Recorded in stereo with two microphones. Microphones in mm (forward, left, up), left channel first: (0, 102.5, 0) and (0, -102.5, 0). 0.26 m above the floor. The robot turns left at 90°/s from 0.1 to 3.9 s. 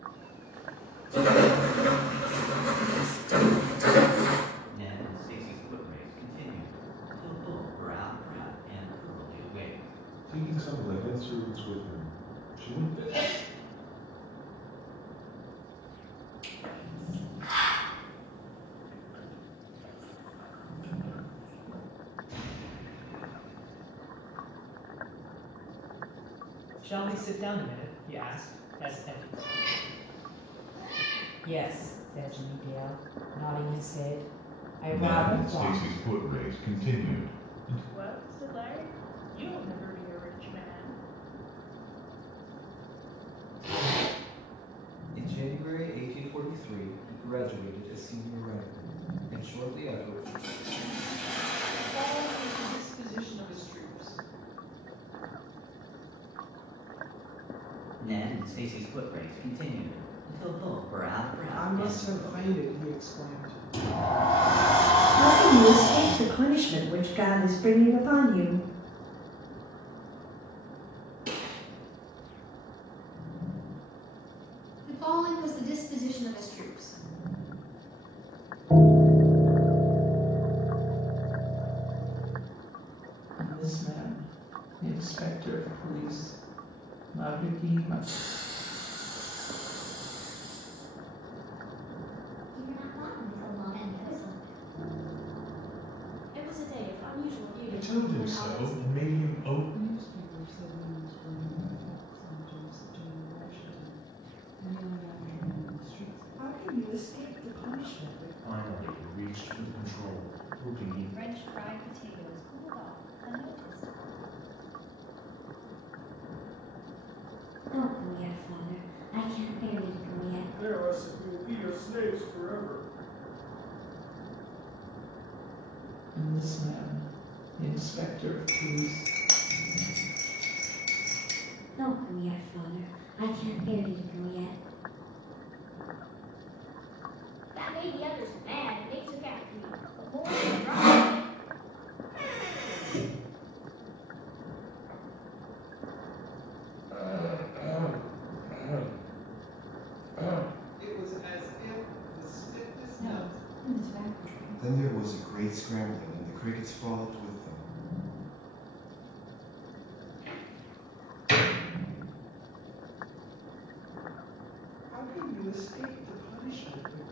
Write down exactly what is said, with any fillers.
Then Stacy's foot race continued until both were out of breath and thoroughly awake. Taking some of the head servants with her, she went fishing. Shall we sit down a minute? He asked, as Effie. Yes, said Jimmy Dale, nodding his head. I rather Then Stacy's foot race continued. Well, said Larry, you'll never be a rich man. In January eighteen forty-three, he graduated as senior writer, and shortly afterwards fall at the disposition of his troops. Then Stacy's foot race continued until both were out of breath. I must have fainted, he exclaimed. How can you escape the punishment which God is bringing upon you? The falling was the disposition of his troops. And this man, the inspector of police, Mavriky Mat- I told him so and made him open. Newspapers said he was running attacks on Joseph Junior Washington and yelling after him in the streets. How can you escape the punishment? Finally, he reached for the control, hoping he French fried potatoes cooled off unnoticed. Don't go yet, Father. I can't bear you to go yet. Tell us if we will be your slaves forever. And this man, the inspector of police. Don't go yet, Father. I can't bear you to go yet. That made the others mad, and they took after me. But more than dropped me. It was as if the stiffness melted. Then there was a great scrambling, and the crickets frolicked with them. How can you escape the punishment?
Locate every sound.
1.1 s writing: 150° left, 2.0 m; by 4.4 s 100° right, 2.0 m
4.7 s a man speaking: 30° right (ahead or behind), 1.8 m
10.3 s a man speaking: 10° right (ahead or behind), 1.2 m
13.0 s a sneeze: 30° left (ahead or behind), 2.0 m
16.4 s a pop: 20° right (ahead or behind), 1.7 m
22.3 s an explosion: 20° left (ahead or behind), 1.1 m
26.8 s a man speaking: 10° left (ahead or behind), 1.1 m
29.4 s a cat meowing: 20° left (ahead or behind), 1.9 m
31.4 s a woman speaking: 35° left (ahead or behind), 1.3 m
34.9 s a man speaking: 35° left (ahead or behind), 1.4 m
37.9 s a woman speaking: 5° right (ahead or behind), 0.9 m
43.6 s a zipper: 10° right (ahead or behind), 1.5 m
45.1 s a man speaking: 20° right (ahead or behind), 1.6 m
50.2 s a toilet flushing: 5° left (ahead or behind), 0.6 m
51.8 s a woman speaking: 5° right (ahead or behind), 0.9 m
58.0 s a man speaking: 15° right (ahead or behind), 1.1 m
61.5 s a woman speaking: 5° left (ahead or behind), 1.0 m
63.7 s a sliding door: 25° left (ahead or behind), 0.7 m
65.2 s a woman speaking: 10° right (ahead or behind), 1.0 m
71.3 s a gunshot: 45° right (ahead or behind), 0.6 m
74.9 s a woman speaking: 5° left (ahead or behind), 1.4 m
78.7 s a piano: 15° right (ahead or behind), 0.6 m
83.4 s a woman speaking: 5° right (ahead or behind), 1.2 m
88.1 s a hiss: 25° right (ahead or behind), 0.9 m
92.5 s a woman speaking: 35° right (ahead or behind), 1.7 m
94.7 s a piano: 15° right (ahead or behind), 0.9 m
96.3 s a woman speaking: 25° right (ahead or behind), 1.3 m
97.7 s a man speaking: 30° left (ahead or behind), 1.4 m
99.7 s a woman speaking: 30° left (ahead or behind), 1.3 m
106.4 s a woman speaking: 25° right (ahead or behind), 1.5 m
108.4 s a man speaking: 25° right (ahead or behind), 1.3 m
111.2 s a woman speaking: centre (ahead or behind), 1.2 m
117.7 s a woman speaking: 35° left (ahead or behind), 1.8 m
120.6 s a man speaking: 10° right (ahead or behind), 1.8 m
126.2 s a woman speaking: 30° right (ahead or behind), 1.0 m
128.5 s cutlery clinking: 25° left (ahead or behind), 0.7 m
131.8 s a woman speaking: 45° left (ahead or behind), 2 m
137.6 s a woman speaking: 10° left (ahead or behind), 1.1 m
140.3 s sawing: 25° left (ahead or behind), 0.6 m
142.2 s a squeak: 80° right, 1.4 m
146.9 s a cough: 15° left (ahead or behind), 0.9 m
150.8 s a woman speaking: 20° left (ahead or behind), 2.5 m
153.0 s a woman speaking: 30° right (ahead or behind), 1.9 m
154.6 s a man speaking: 15° left (ahead or behind), 1.8 m
160.3 s a door slam: 40° left (ahead or behind), 1.2 m
164.9 s a woman speaking: 20° left (ahead or behind), 1.1 m